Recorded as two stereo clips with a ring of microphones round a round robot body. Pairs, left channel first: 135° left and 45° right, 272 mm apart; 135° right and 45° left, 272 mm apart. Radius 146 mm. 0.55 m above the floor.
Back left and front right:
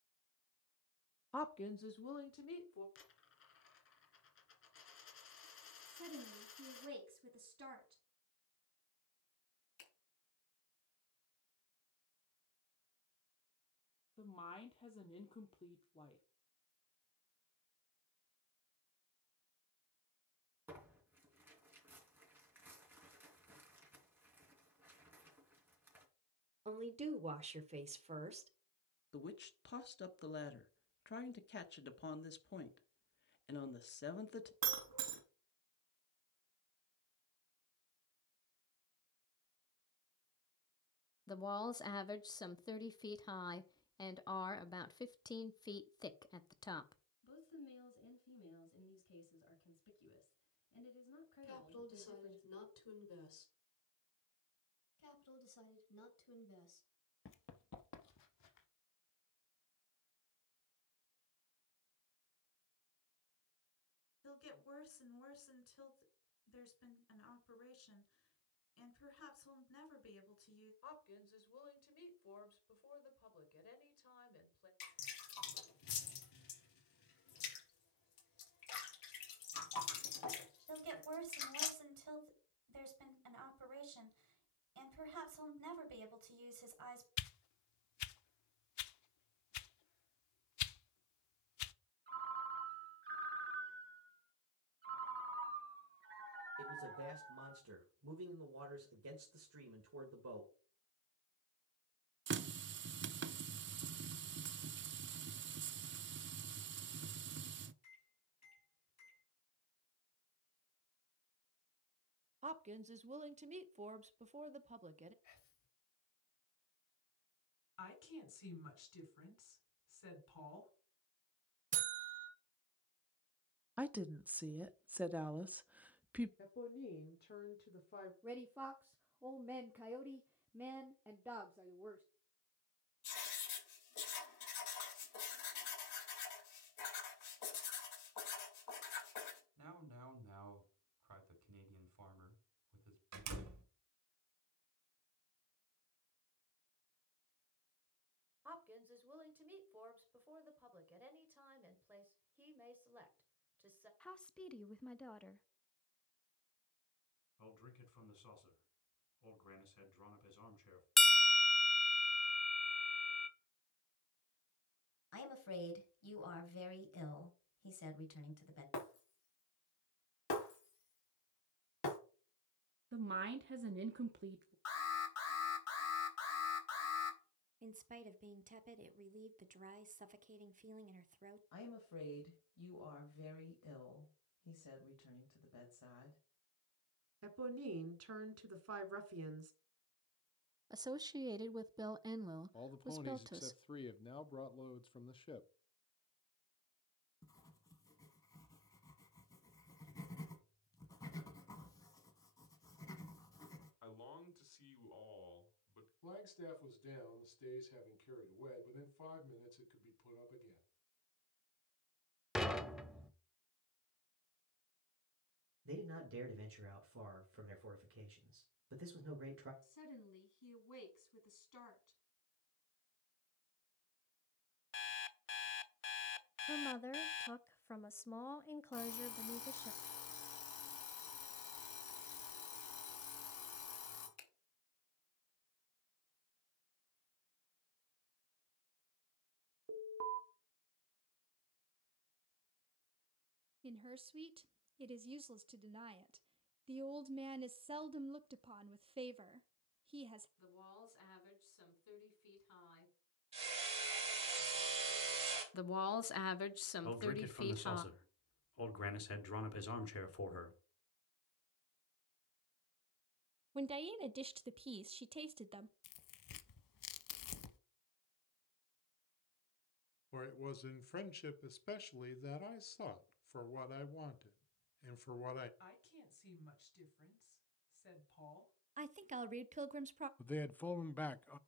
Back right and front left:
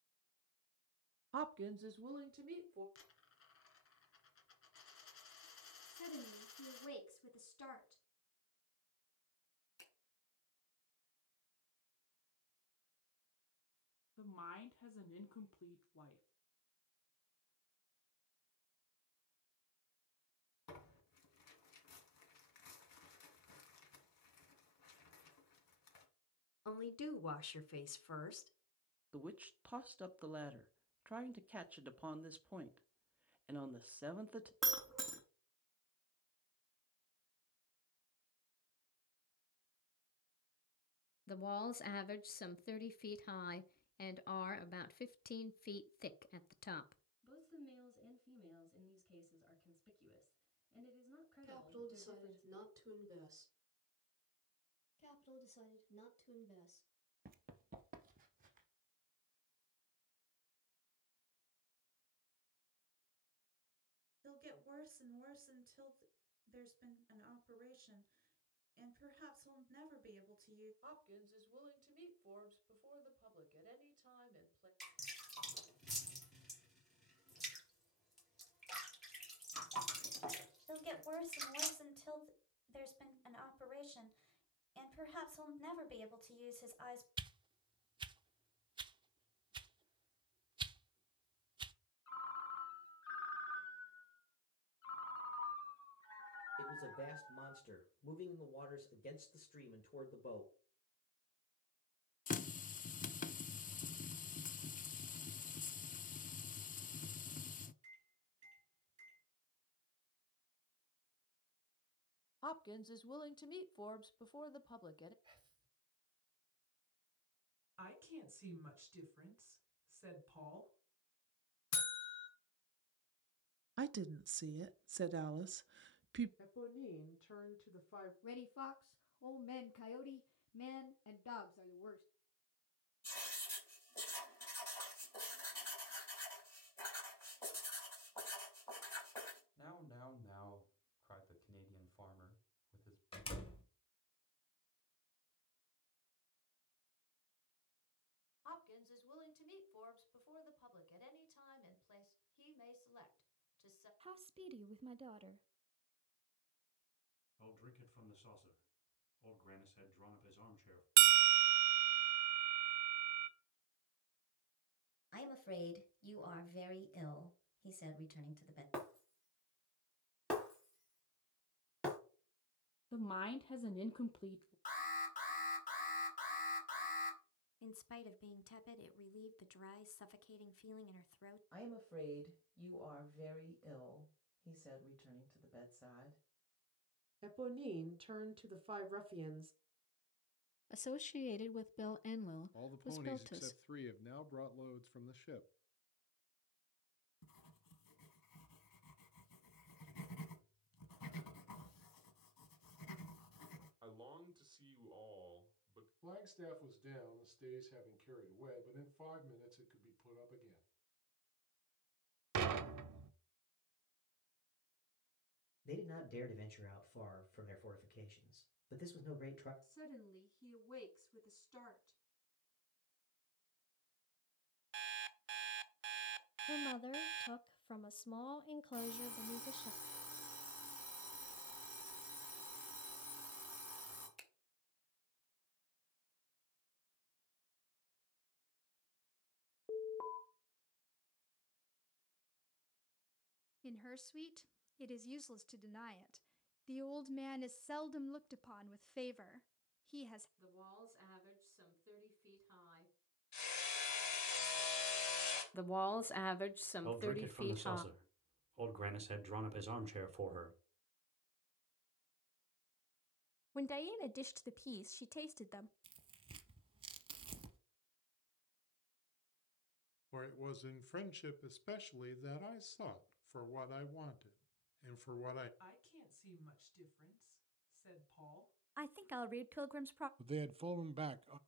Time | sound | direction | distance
1.3 | a woman speaking | 50° left | 0.7 m
3.0 | a dropped coin | straight behind | 2.5 m
5.9 | a woman speaking | 100° right | 4 m
9.8 | a finger snap | 145° left | 4.5 m
14.2 | a woman speaking | 160° right | 1.3 m
20.7 | tearing paper | 130° right | 3 m
26.6 | a woman speaking | 110° right | 1.6 m
29.1 | a woman speaking | 125° left | 1.3 m
34.6 | breaking glass | 45° right | 3 m
41.3 | a woman speaking | 160° right | 0.8 m
47.2 | a woman speaking | 135° left | 6.5 m
51.4 | a woman speaking | 125° left | 6.5 m
55.0 | a woman speaking | 160° left | 4 m
57.2 | running footsteps | 95° left | 0.8 m
64.2 | a woman speaking | 100° left | 3.5 m
70.8 | a woman speaking | 105° left | 2.5 m
74.8 | dripping | 135° left | 5.5 m
80.7 | a woman speaking | 45° right | 3 m
87.2 | a whoosh | 120° left | 0.6 m
92.1 | a ringtone | 100° right | 3.5 m
96.6 | a man speaking | 75° right | 1.9 m
102.3 | a running tap | 80° right | 0.7 m
107.8 | a microwave | 110° left | 4.5 m
112.4 | a woman speaking | 80° right | 1.0 m
115.2 | whispering | 120° left | 3 m
117.8 | a woman speaking | 125° left | 6.5 m
121.7 | a buzzer | 110° right | 3 m
123.8 | a woman speaking | 35° left | 0.7 m
126.4 | a woman speaking | 175° right | 1.7 m
128.2 | a woman speaking | 125° right | 1.2 m
133.0 | writing | 145° left | 7 m
139.6 | a man speaking | 60° right | 3 m
143.1 | a door slam | 65° right | 2 m
148.4 | a woman speaking | 130° right | 2.5 m
154.0 | a woman speaking | 55° left | 0.8 m
157.4 | a man speaking | 160° left | 5 m
161.0 | a bell | 45° left | 1.0 m
165.1 | a woman speaking | 165° left | 3 m
168.7 | breaking glass | 140° left | 5 m
172.9 | a woman speaking | 70° right | 0.9 m
174.7 | an alarm | 165° left | 3.5 m
177.6 | a woman speaking | 105° right | 1.2 m
181.5 | a woman speaking | 140° left | 2.5 m
187.2 | a woman speaking | 25° right | 1.9 m
190.7 | a woman speaking | 105° right | 0.6 m
192.5 | a man speaking | 160° right | 0.8 m
197.2 | writing | 145° right | 1.5 m
203.8 | a man speaking | 120° left | 2.5 m
206.0 | a man speaking | 130° left | 6 m
212.3 | dishes clattering | 45° left | 1.0 m
215.7 | a man speaking | 80° right | 2.5 m
219.6 | a woman speaking | 145° left | 6.5 m
224.7 | an alarm clock | 90° left | 0.9 m
226.5 | a woman speaking | 160° right | 0.8 m
228.7 | an alarm clock | 130° left | 5 m
234.2 | a finger snap | 135° left | 2.0 m
239.7 | an alarm | 55° right | 1.3 m
243.6 | a woman speaking | 50° right | 0.6 m
250.4 | a woman speaking | 125° left | 6 m
253.3 | hammering | 115° right | 4 m
255.5 | a woman speaking | 145° left | 1.0 m
256.8 | a man speaking | 110° left | 2 m
263.6 | a woman speaking | 70° right | 0.6 m
265.8 | tearing paper | 115° left | 0.8 m
270.1 | a man speaking | 175° right | 1.1 m
275.6 | a woman speaking | 175° right | 3.5 m
278.8 | a woman speaking | 30° right | 0.7 m
280.2 | a man speaking | 60° left | 0.6 m